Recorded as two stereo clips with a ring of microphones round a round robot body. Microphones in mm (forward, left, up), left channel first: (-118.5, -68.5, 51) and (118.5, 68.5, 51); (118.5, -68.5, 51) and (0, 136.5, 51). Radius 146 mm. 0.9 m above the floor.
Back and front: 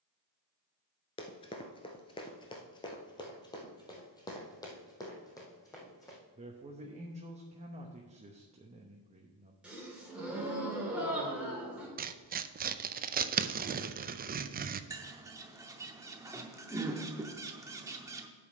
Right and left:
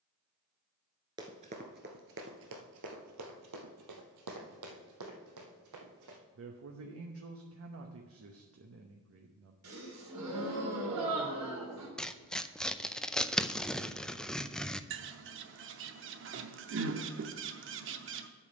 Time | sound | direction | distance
1.2 | running footsteps | 165° left | 0.9 m
6.3 | a man speaking | 95° left | 1.0 m
9.6 | a gasp | 115° left | 3 m
12.0 | tearing paper | 25° left | 0.5 m
14.9 | a bird | 105° left | 0.6 m